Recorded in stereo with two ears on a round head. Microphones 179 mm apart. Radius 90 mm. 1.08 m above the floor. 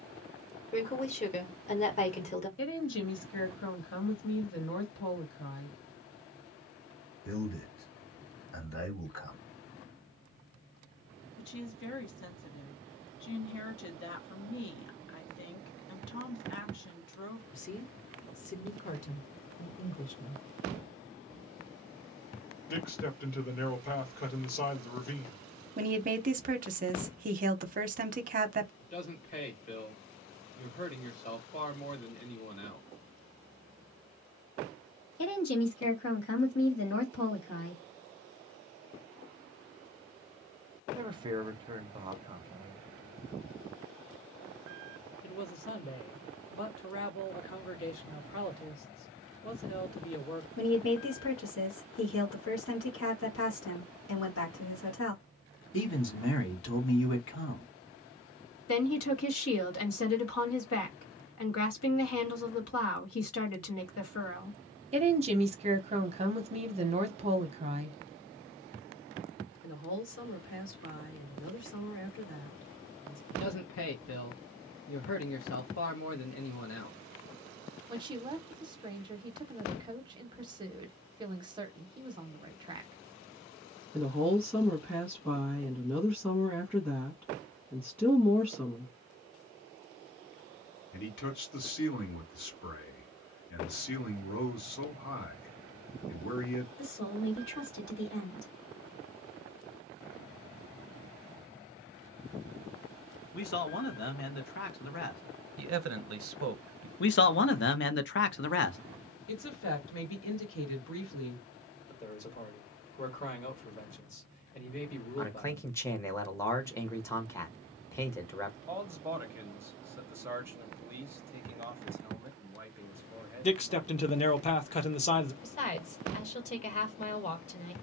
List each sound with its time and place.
0.7 s a woman speaking: 35° left (ahead or behind), 1.1 m
2.6 s a woman speaking: 65° left (ahead or behind), 1.4 m
7.2 s a man speaking: 80° left, 1.7 m
11.4 s a woman speaking: 65° left (ahead or behind), 1.0 m
17.5 s a woman speaking: 40° left (ahead or behind), 0.9 m
22.7 s a man speaking: 50° left (ahead or behind), 1.3 m
25.8 s a woman speaking: 40° right (ahead or behind), 0.6 m
28.8 s a man speaking: 40° left (ahead or behind), 1.5 m
35.2 s a woman speaking: 85° left, 1.5 m
40.9 s a man speaking: 25° right (ahead or behind), 0.5 m
45.2 s a man speaking: 75° left (ahead or behind), 1.2 m
50.6 s a woman speaking: 75° left (ahead or behind), 1.2 m
55.7 s a man speaking: 65° left (ahead or behind), 1.2 m
58.7 s a woman speaking: 80° left, 1.4 m
64.9 s a woman speaking: 30° right (ahead or behind), 0.7 m
69.6 s a woman speaking: 65° left (ahead or behind), 1.6 m
73.3 s a man speaking: 75° left (ahead or behind), 0.6 m
77.9 s a woman speaking: 20° right (ahead or behind), 0.8 m
83.9 s a woman speaking: 10° left (ahead or behind), 1.1 m
90.9 s a man speaking: 55° left (ahead or behind), 1.5 m
96.8 s a woman speaking: 60° left (ahead or behind), 1.6 m
103.3 s a man speaking: 50° left (ahead or behind), 1.0 m
105.6 s a man speaking: 80° right, 0.7 m
107.0 s a man speaking: 60° left (ahead or behind), 0.5 m
109.3 s a woman speaking: 75° left (ahead or behind), 1.5 m
111.9 s a man speaking: 40° left (ahead or behind), 1.4 m
115.2 s a man speaking: 15° left (ahead or behind), 0.7 m
118.7 s a man speaking: 10° right (ahead or behind), 0.8 m
123.4 s a man speaking: 35° left (ahead or behind), 0.6 m
125.4 s a woman speaking: 35° left (ahead or behind), 1.1 m